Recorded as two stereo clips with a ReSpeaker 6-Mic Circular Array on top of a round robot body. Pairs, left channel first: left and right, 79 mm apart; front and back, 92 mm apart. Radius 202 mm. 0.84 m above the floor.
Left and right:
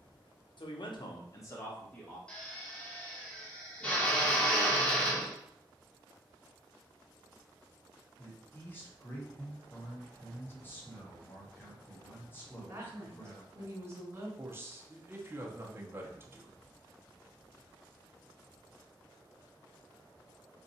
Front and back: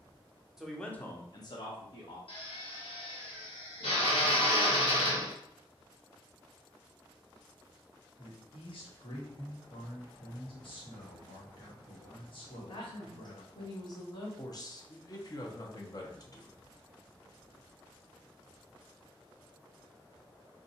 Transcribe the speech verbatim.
So we went home and set off with the office. The east great and fine plains of snow mark out the light slopes of the ground. When he was alone. Of course, if you have nothing better to do.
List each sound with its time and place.
0.6 s a man speaking: 95° left, 1.0 m; by 2.2 s 15° left, 1.5 m
2.3 s a drill: 15° left, 1.3 m
8.2 s a man speaking: 25° left, 1.4 m
12.7 s a woman speaking: 30° right, 1.8 m
14.4 s a man speaking: 35° right, 1.0 m